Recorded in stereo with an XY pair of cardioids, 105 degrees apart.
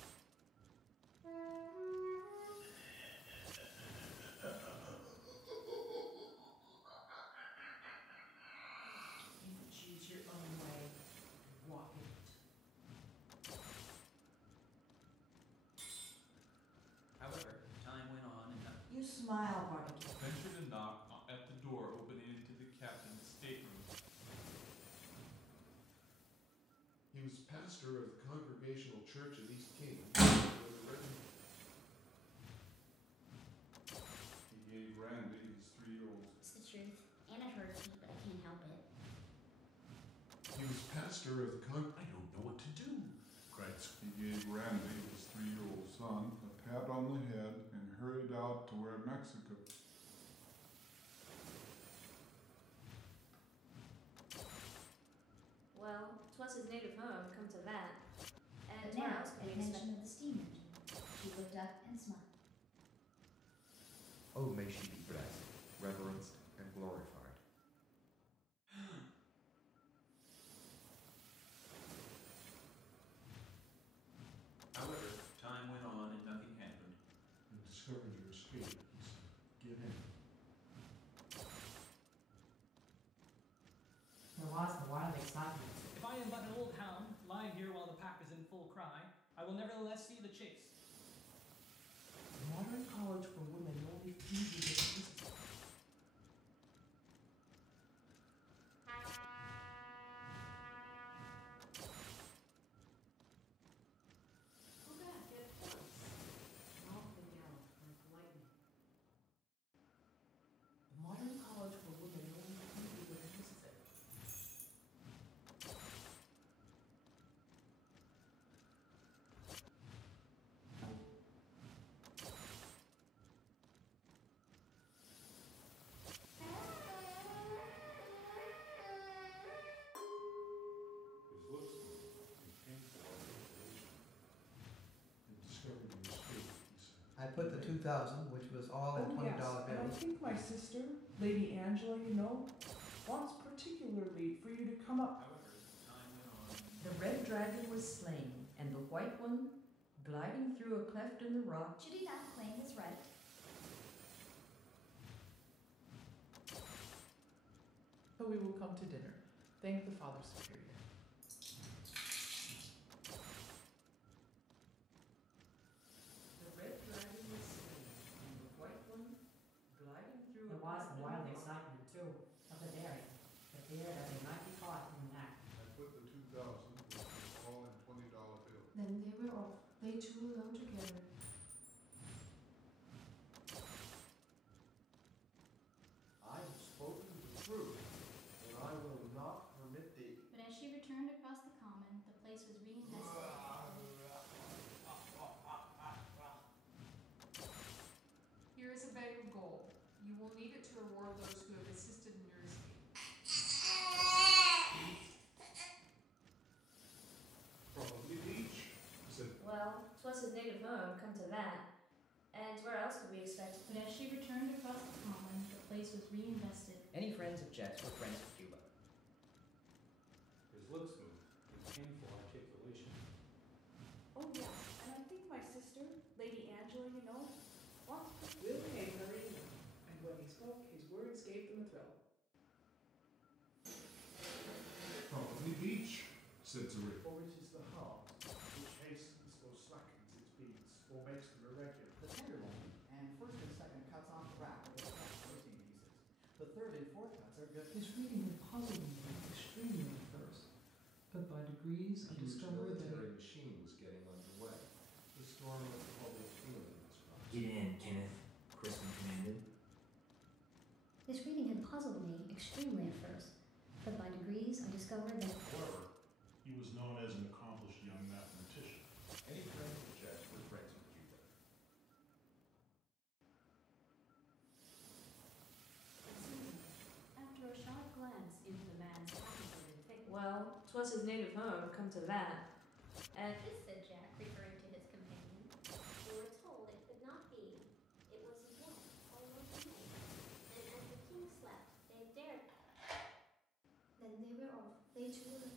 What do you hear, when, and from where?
1.2 s a flute: 55° right, 0.7 m
2.6 s laughter: 30° right, 0.6 m
9.4 s a woman speaking: 65° left, 0.8 m
15.8 s cutlery clinking: 40° right, 1.0 m
17.2 s a man speaking: 50° left, 0.6 m
18.9 s a woman speaking: 45° right, 1.0 m
20.2 s a man speaking: 50° left, 0.7 m
27.1 s a man speaking: 55° left, 0.6 m
30.1 s a door slam: 10° right, 0.6 m
34.5 s a man speaking: 55° right, 0.9 m
36.4 s a woman speaking: 60° left, 0.6 m
40.6 s a man speaking: 50° left, 0.7 m
42.0 s a man speaking: 60° left, 0.5 m
44.0 s a man speaking: 5° right, 0.6 m
49.7 s a camera shutter: 20° left, 0.6 m
55.7 s a woman speaking: 45° right, 0.5 m
58.8 s a woman speaking: 45° left, 0.7 m
64.3 s a man speaking: straight ahead, 0.5 m
68.7 s a gasp: 40° right, 1.0 m
74.7 s a man speaking: 70° left, 0.8 m
77.5 s a man speaking: 45° right, 1.1 m
84.4 s a man speaking: 40° right, 1.1 m
86.0 s a man speaking: 35° left, 0.6 m
92.4 s a woman speaking: straight ahead, 0.6 m
94.2 s scissors: 65° right, 0.8 m
98.9 s a trumpet: 45° right, 0.6 m
104.8 s a woman speaking: 70° left, 0.6 m
110.9 s a woman speaking: 65° left, 0.8 m
113.8 s keys jangling: 45° right, 1.1 m
120.8 s a guitar: 45° right, 1.1 m
126.4 s a squeak: 50° right, 1.0 m
129.9 s a clink: 55° left, 0.8 m
131.3 s a man speaking: 60° right, 0.6 m
135.3 s a man speaking: 60° left, 0.8 m
137.2 s a man speaking: 35° left, 0.6 m
139.0 s a woman speaking: 15° left, 0.5 m
145.2 s a man speaking: 45° right, 1.0 m
146.8 s a woman speaking: 5° right, 0.6 m
151.8 s a woman speaking: 50° left, 0.7 m
158.2 s a woman speaking: 25° right, 0.6 m
161.2 s a splash: 15° right, 0.7 m
166.3 s a woman speaking: 55° right, 1.0 m
170.5 s a man speaking: 35° right, 0.8 m
175.5 s a man speaking: 60° right, 0.8 m
178.7 s a woman speaking: 45° right, 1.1 m
181.2 s a clink: 40° right, 0.9 m
186.2 s a man speaking: 40° right, 1.0 m
190.3 s a woman speaking: 20° right, 0.8 m
192.8 s laughter: 45° right, 1.0 m
198.6 s a woman speaking: 10° right, 0.7 m
202.9 s a baby crying: 50° right, 0.7 m
204.7 s whispering: 65° left, 0.7 m
207.8 s a man speaking: 60° right, 0.7 m
209.4 s a woman speaking: 45° right, 0.9 m
213.7 s a woman speaking: 45° right, 1.0 m
216.9 s a man speaking: 35° left, 0.5 m
220.5 s a man speaking: 50° right, 0.6 m
224.2 s a woman speaking: 55° right, 0.9 m
228.4 s a woman speaking: 50° right, 0.8 m
233.7 s a squeak: 40° right, 1.1 m
235.1 s a man speaking: 40° right, 1.1 m
237.0 s a man speaking: 65° right, 0.9 m
242.0 s a man speaking: 50° right, 1.0 m
247.7 s a woman speaking: 40° right, 1.1 m
252.0 s a man speaking: 45° right, 1.1 m
257.3 s a man speaking: 35° right, 0.5 m
261.1 s a woman speaking: 20° right, 0.6 m
265.4 s a man speaking: 50° right, 1.0 m
269.2 s a man speaking: 65° left, 0.7 m
276.1 s a woman speaking: 65° right, 0.7 m
280.1 s a woman speaking: 60° left, 0.5 m
283.4 s a woman speaking: 25° right, 0.6 m
286.0 s a woman speaking: 50° right, 0.8 m
292.5 s tearing paper: 55° right, 0.9 m
294.0 s a woman speaking: 50° right, 0.8 m